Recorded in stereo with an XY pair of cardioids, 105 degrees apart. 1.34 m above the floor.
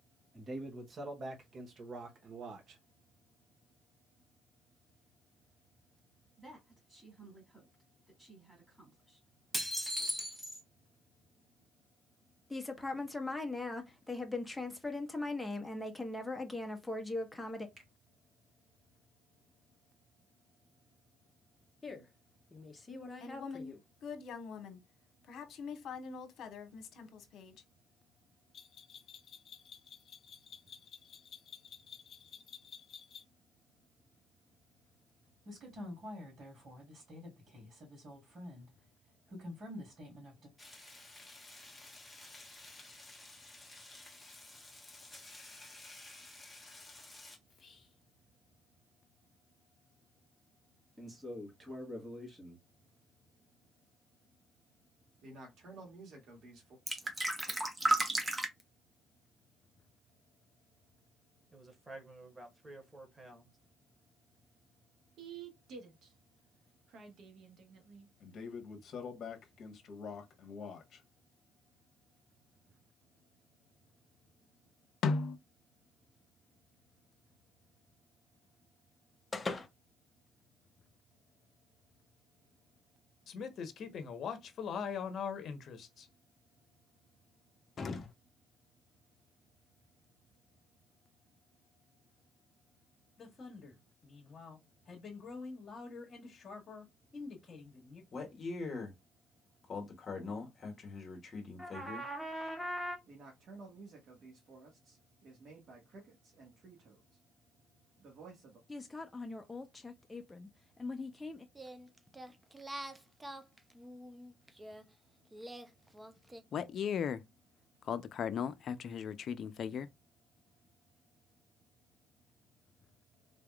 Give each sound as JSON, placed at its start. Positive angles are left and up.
{"t": 0.3, "sound": "a man speaking", "azimuth_deg": -35, "distance_m": 2.5}
{"t": 6.4, "sound": "a woman speaking", "azimuth_deg": -5, "distance_m": 2.5}
{"t": 9.5, "sound": "dishes clattering", "azimuth_deg": -5, "distance_m": 1.0}
{"t": 12.5, "sound": "a woman speaking", "azimuth_deg": 10, "distance_m": 1.1}
{"t": 17.8, "sound": "a finger snap", "azimuth_deg": -35, "distance_m": 1.8}
{"t": 21.8, "sound": "a woman speaking", "azimuth_deg": 20, "distance_m": 1.2}
{"t": 23.2, "sound": "a woman speaking", "azimuth_deg": 65, "distance_m": 1.1}
{"t": 28.5, "sound": "a bell", "azimuth_deg": 45, "distance_m": 1.8}
{"t": 35.5, "sound": "a woman speaking", "azimuth_deg": -45, "distance_m": 3.0}
{"t": 40.6, "sound": "frying", "azimuth_deg": 10, "distance_m": 1.3}
{"t": 47.5, "sound": "whispering", "azimuth_deg": 40, "distance_m": 1.3}
{"t": 51.0, "sound": "a man speaking", "azimuth_deg": -10, "distance_m": 1.6}
{"t": 55.2, "sound": "a man speaking", "azimuth_deg": -60, "distance_m": 2.5}
{"t": 56.9, "sound": "dripping", "azimuth_deg": -20, "distance_m": 0.9}
{"t": 61.5, "sound": "a man speaking", "azimuth_deg": -20, "distance_m": 1.5}
{"t": 65.2, "sound": "a woman speaking", "azimuth_deg": -65, "distance_m": 1.4}
{"t": 68.2, "sound": "a man speaking", "azimuth_deg": 55, "distance_m": 1.3}
{"t": 75.0, "sound": "a snare drum", "azimuth_deg": 70, "distance_m": 0.7}
{"t": 79.3, "sound": "a door slam", "azimuth_deg": 25, "distance_m": 0.7}
{"t": 83.3, "sound": "a man speaking", "azimuth_deg": 55, "distance_m": 1.0}
{"t": 87.8, "sound": "an explosion", "azimuth_deg": 40, "distance_m": 0.8}
{"t": 93.2, "sound": "a man speaking", "azimuth_deg": 40, "distance_m": 1.5}
{"t": 98.1, "sound": "a man speaking", "azimuth_deg": 40, "distance_m": 1.4}
{"t": 101.6, "sound": "a trumpet", "azimuth_deg": 0, "distance_m": 1.0}
{"t": 103.1, "sound": "a man speaking", "azimuth_deg": -55, "distance_m": 1.6}
{"t": 108.7, "sound": "a woman speaking", "azimuth_deg": 15, "distance_m": 0.5}
{"t": 111.5, "sound": "singing", "azimuth_deg": -15, "distance_m": 0.6}
{"t": 116.5, "sound": "a man speaking", "azimuth_deg": 55, "distance_m": 0.5}